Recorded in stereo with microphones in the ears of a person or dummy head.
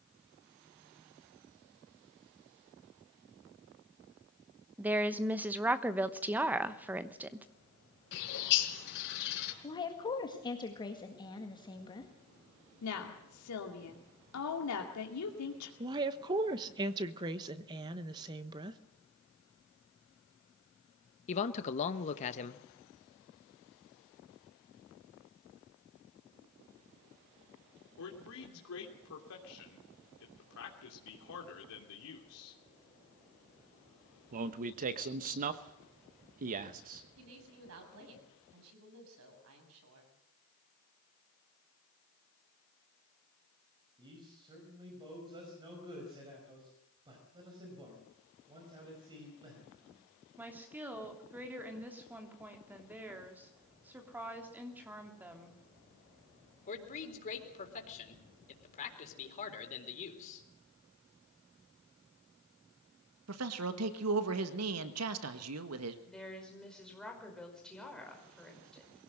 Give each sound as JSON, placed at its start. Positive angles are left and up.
{"t": 4.8, "sound": "a woman speaking", "side_deg": -15, "distance_m": 1.0}
{"t": 8.1, "sound": "a bird", "side_deg": 65, "distance_m": 5.0}
{"t": 9.6, "sound": "a woman speaking", "side_deg": 20, "distance_m": 1.8}
{"t": 12.8, "sound": "a woman speaking", "side_deg": 85, "distance_m": 2.5}
{"t": 15.8, "sound": "a woman speaking", "side_deg": -25, "distance_m": 1.0}
{"t": 21.3, "sound": "a man speaking", "side_deg": 40, "distance_m": 1.1}
{"t": 28.0, "sound": "a man speaking", "side_deg": 70, "distance_m": 3.0}
{"t": 34.3, "sound": "a man speaking", "side_deg": -45, "distance_m": 0.9}
{"t": 37.2, "sound": "a woman speaking", "side_deg": -80, "distance_m": 7.0}
{"t": 44.0, "sound": "a man speaking", "side_deg": -30, "distance_m": 5.0}
{"t": 50.4, "sound": "a woman speaking", "side_deg": -10, "distance_m": 3.0}
{"t": 56.7, "sound": "a man speaking", "side_deg": 40, "distance_m": 4.0}
{"t": 63.3, "sound": "a man speaking", "side_deg": -75, "distance_m": 1.5}
{"t": 66.0, "sound": "a woman speaking", "side_deg": 0, "distance_m": 5.5}